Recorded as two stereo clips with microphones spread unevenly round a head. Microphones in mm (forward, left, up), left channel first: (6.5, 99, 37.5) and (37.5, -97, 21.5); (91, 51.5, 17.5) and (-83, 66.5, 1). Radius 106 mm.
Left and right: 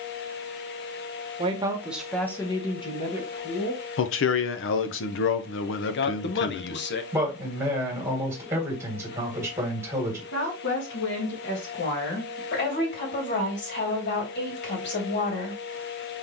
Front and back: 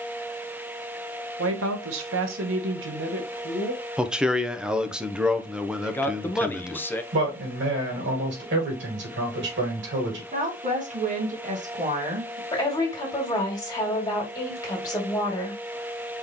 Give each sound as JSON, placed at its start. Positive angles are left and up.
{"t": 1.4, "sound": "a woman speaking", "azimuth_deg": -145, "distance_m": 0.8}
{"t": 4.0, "sound": "a man speaking", "azimuth_deg": 95, "distance_m": 0.6}
{"t": 5.8, "sound": "a man speaking", "azimuth_deg": 75, "distance_m": 0.8}
{"t": 7.1, "sound": "a man speaking", "azimuth_deg": -160, "distance_m": 1.8}
{"t": 10.3, "sound": "a woman speaking", "azimuth_deg": 130, "distance_m": 1.7}
{"t": 12.5, "sound": "a woman speaking", "azimuth_deg": 65, "distance_m": 2.5}